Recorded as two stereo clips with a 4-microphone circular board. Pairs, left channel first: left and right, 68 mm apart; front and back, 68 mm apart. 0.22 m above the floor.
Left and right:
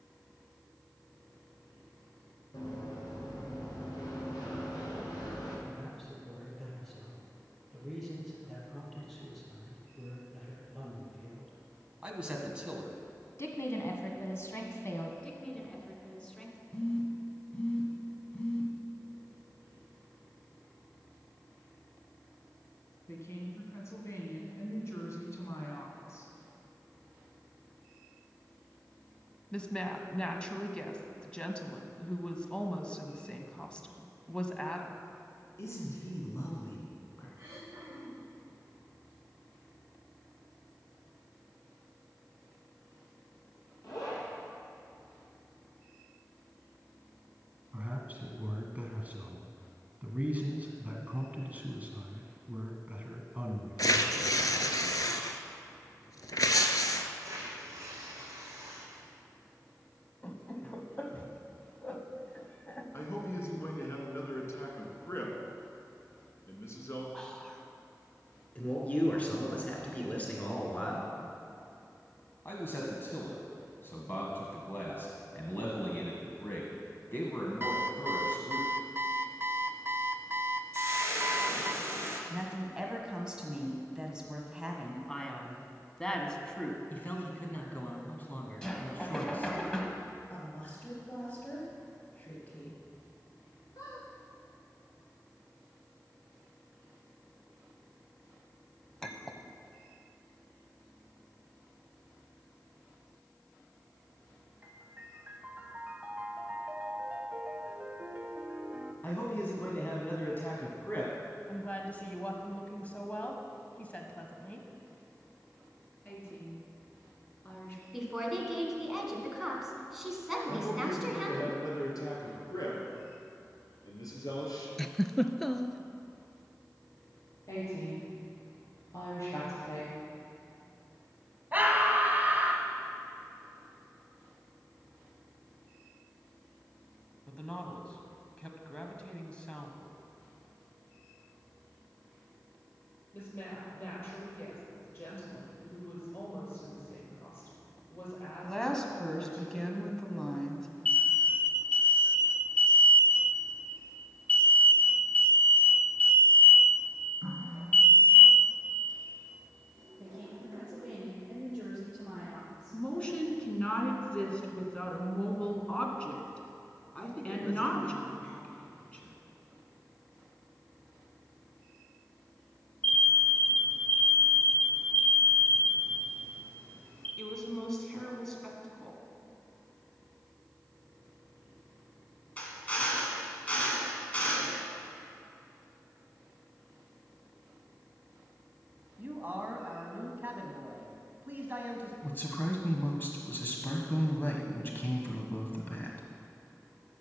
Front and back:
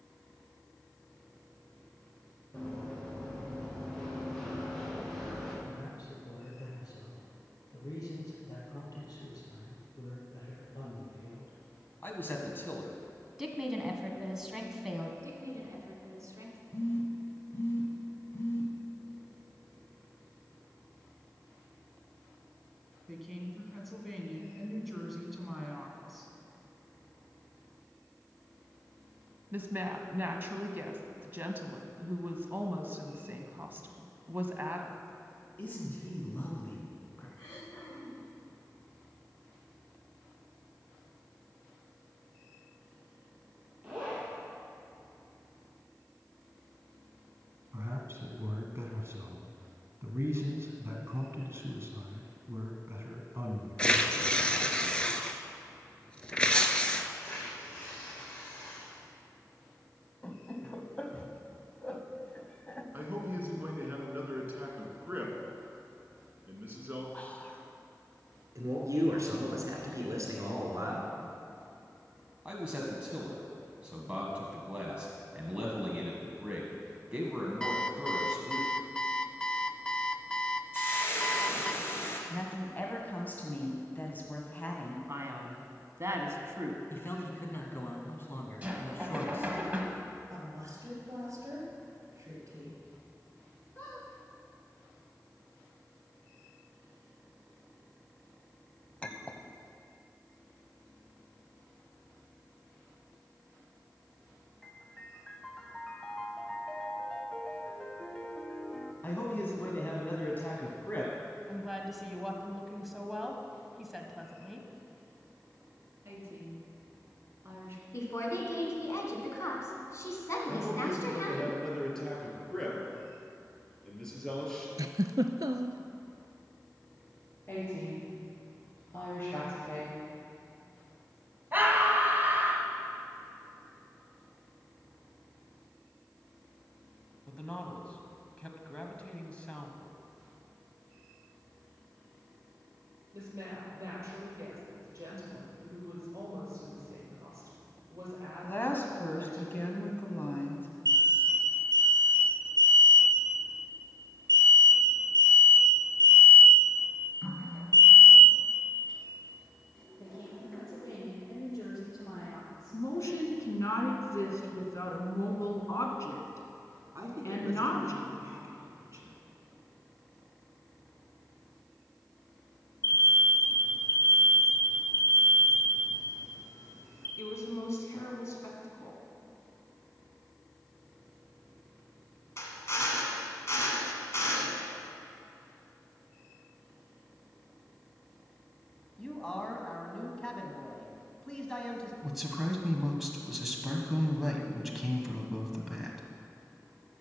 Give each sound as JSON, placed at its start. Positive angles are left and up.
{"t": 2.5, "sound": "running footsteps", "azimuth_deg": 75, "distance_m": 5.0}
{"t": 5.7, "sound": "a man speaking", "azimuth_deg": 0, "distance_m": 4.5}
{"t": 12.0, "sound": "a man speaking", "azimuth_deg": -30, "distance_m": 1.4}
{"t": 13.4, "sound": "a woman speaking", "azimuth_deg": 105, "distance_m": 1.6}
{"t": 15.2, "sound": "a woman speaking", "azimuth_deg": 155, "distance_m": 2.0}
{"t": 16.7, "sound": "a phone buzzing", "azimuth_deg": 20, "distance_m": 1.6}
{"t": 23.1, "sound": "a woman speaking", "azimuth_deg": 90, "distance_m": 2.5}
{"t": 29.5, "sound": "a woman speaking", "azimuth_deg": 155, "distance_m": 1.1}
{"t": 35.6, "sound": "a man speaking", "azimuth_deg": 60, "distance_m": 3.0}
{"t": 37.4, "sound": "throat clearing", "azimuth_deg": -35, "distance_m": 4.5}
{"t": 43.8, "sound": "a zipper", "azimuth_deg": 115, "distance_m": 4.5}
{"t": 47.7, "sound": "a man speaking", "azimuth_deg": -150, "distance_m": 1.6}
{"t": 53.8, "sound": "tearing paper", "azimuth_deg": 75, "distance_m": 0.8}
{"t": 57.2, "sound": "tearing paper", "azimuth_deg": -55, "distance_m": 3.5}
{"t": 60.2, "sound": "laughter", "azimuth_deg": 50, "distance_m": 1.2}
{"t": 62.9, "sound": "a man speaking", "azimuth_deg": 130, "distance_m": 2.0}
{"t": 67.1, "sound": "whispering", "azimuth_deg": 25, "distance_m": 1.2}
{"t": 68.5, "sound": "a man speaking", "azimuth_deg": 155, "distance_m": 2.0}
{"t": 72.5, "sound": "a man speaking", "azimuth_deg": 120, "distance_m": 1.3}
{"t": 77.6, "sound": "an alarm clock", "azimuth_deg": -70, "distance_m": 0.7}
{"t": 80.7, "sound": "frying", "azimuth_deg": -45, "distance_m": 1.8}
{"t": 82.3, "sound": "a woman speaking", "azimuth_deg": -25, "distance_m": 1.3}
{"t": 85.1, "sound": "a man speaking", "azimuth_deg": 165, "distance_m": 1.4}
{"t": 86.9, "sound": "a man speaking", "azimuth_deg": 40, "distance_m": 1.8}
{"t": 88.6, "sound": "knocking", "azimuth_deg": 155, "distance_m": 1.4}
{"t": 90.3, "sound": "a woman speaking", "azimuth_deg": 145, "distance_m": 4.0}
{"t": 93.8, "sound": "a squeak", "azimuth_deg": 60, "distance_m": 4.5}
{"t": 99.0, "sound": "a clink", "azimuth_deg": 25, "distance_m": 0.9}
{"t": 104.6, "sound": "a piano", "azimuth_deg": -65, "distance_m": 0.7}
{"t": 109.0, "sound": "a man speaking", "azimuth_deg": 45, "distance_m": 1.3}
{"t": 111.5, "sound": "a woman speaking", "azimuth_deg": 95, "distance_m": 1.1}
{"t": 116.0, "sound": "a woman speaking", "azimuth_deg": 135, "distance_m": 2.5}
{"t": 117.9, "sound": "a woman speaking", "azimuth_deg": -10, "distance_m": 2.0}
{"t": 120.5, "sound": "a man speaking", "azimuth_deg": 85, "distance_m": 3.5}
{"t": 124.8, "sound": "a giggle", "azimuth_deg": 175, "distance_m": 0.5}
{"t": 127.5, "sound": "a woman speaking", "azimuth_deg": 60, "distance_m": 4.5}
{"t": 131.5, "sound": "a scream", "azimuth_deg": -140, "distance_m": 1.7}
{"t": 137.3, "sound": "a man speaking", "azimuth_deg": 40, "distance_m": 1.3}
{"t": 143.1, "sound": "a woman speaking", "azimuth_deg": 140, "distance_m": 4.5}
{"t": 148.4, "sound": "a woman speaking", "azimuth_deg": 15, "distance_m": 1.2}
{"t": 150.8, "sound": "an alarm", "azimuth_deg": 150, "distance_m": 2.5}
{"t": 157.2, "sound": "a running tap", "azimuth_deg": -80, "distance_m": 2.5}
{"t": 160.0, "sound": "a woman speaking", "azimuth_deg": -5, "distance_m": 4.5}
{"t": 162.7, "sound": "a woman speaking", "azimuth_deg": 20, "distance_m": 1.8}
{"t": 166.9, "sound": "a woman speaking", "azimuth_deg": 155, "distance_m": 2.0}
{"t": 172.8, "sound": "an alarm", "azimuth_deg": 25, "distance_m": 2.5}
{"t": 177.2, "sound": "a woman speaking", "azimuth_deg": 10, "distance_m": 2.5}
{"t": 182.4, "sound": "a drill", "azimuth_deg": 25, "distance_m": 1.8}
{"t": 189.0, "sound": "a man speaking", "azimuth_deg": -65, "distance_m": 1.5}
{"t": 192.0, "sound": "a man speaking", "azimuth_deg": 100, "distance_m": 1.4}